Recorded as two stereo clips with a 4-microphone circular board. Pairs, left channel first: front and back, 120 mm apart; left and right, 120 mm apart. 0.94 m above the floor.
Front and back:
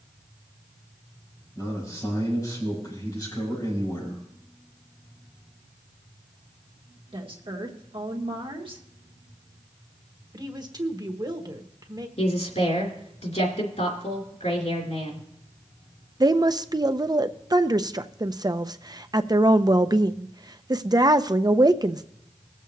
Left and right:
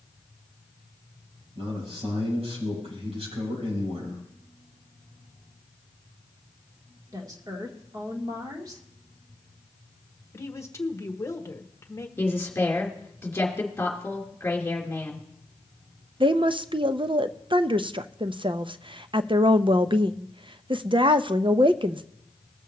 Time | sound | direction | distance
1.6 | a man speaking | 60° right | 7.5 m
7.1 | a woman speaking | 145° right | 1.6 m
10.3 | a woman speaking | 145° left | 1.1 m
12.2 | a woman speaking | 20° left | 3 m
16.2 | a woman speaking | 130° right | 0.5 m